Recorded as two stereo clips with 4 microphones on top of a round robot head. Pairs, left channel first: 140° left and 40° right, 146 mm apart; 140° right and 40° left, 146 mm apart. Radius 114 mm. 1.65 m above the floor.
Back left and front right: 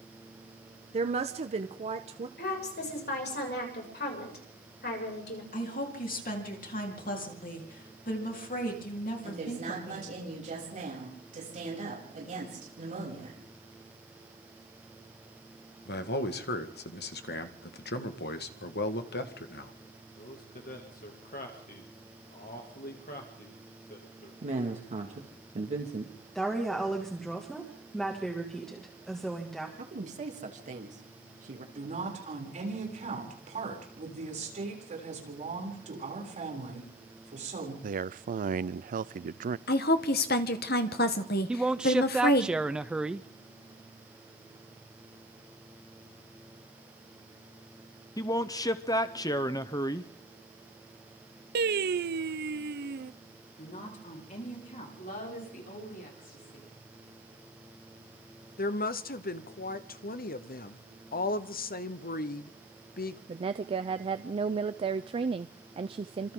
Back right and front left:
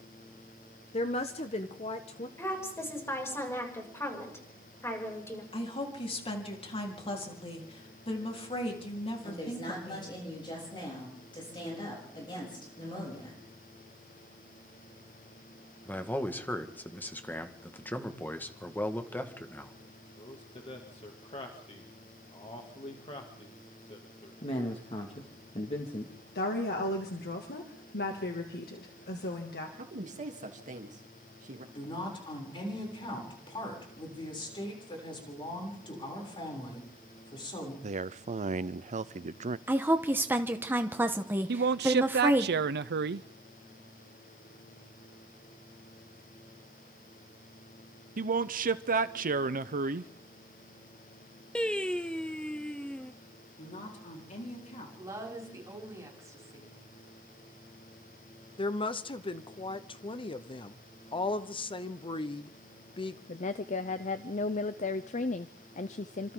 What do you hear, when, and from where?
0.9 s a woman speaking: 90° right, 1.0 m
2.4 s a woman speaking: 145° left, 7 m
5.5 s a woman speaking: 170° left, 4 m
9.2 s a woman speaking: 80° right, 8 m
15.8 s a man speaking: 140° left, 1.7 m
20.2 s a man speaking: 165° left, 2.5 m
24.4 s a man speaking: 85° right, 2 m
26.4 s a woman speaking: 135° right, 2.5 m
29.8 s a man speaking: straight ahead, 3 m
31.8 s a woman speaking: 80° right, 7 m
37.8 s a man speaking: 5° right, 0.6 m
39.7 s a woman speaking: 115° left, 1.0 m
41.5 s a man speaking: 45° left, 0.6 m
48.2 s a man speaking: 70° left, 0.8 m
51.5 s singing: 55° right, 0.7 m
53.6 s a woman speaking: straight behind, 4.5 m
55.0 s a woman speaking: 110° left, 6 m
58.6 s a woman speaking: 165° left, 1.1 m
63.3 s a woman speaking: 95° right, 0.5 m